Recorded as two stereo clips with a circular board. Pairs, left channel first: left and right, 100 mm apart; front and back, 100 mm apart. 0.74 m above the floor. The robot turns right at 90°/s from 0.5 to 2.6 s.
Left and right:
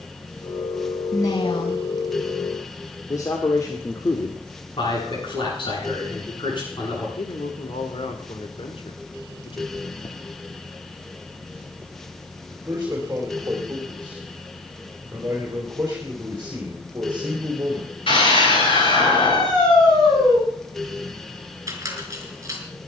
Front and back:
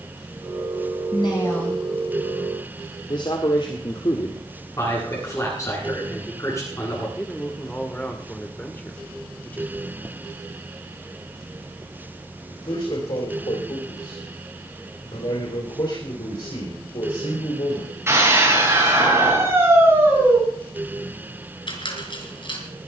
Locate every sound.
1.1 s a woman speaking: 25° left, 5 m; by 1.8 s 95° left, 5 m
3.1 s a man speaking: 35° left, 1.5 m
4.8 s a man speaking: 55° left, 9 m
7.2 s a man speaking: 70° left, 2 m
9.7 s chewing: 70° left, 1.7 m
12.5 s a man speaking: 25° right, 3 m
18.1 s a scream: 115° left, 10 m
21.7 s a squeak: 30° right, 3.5 m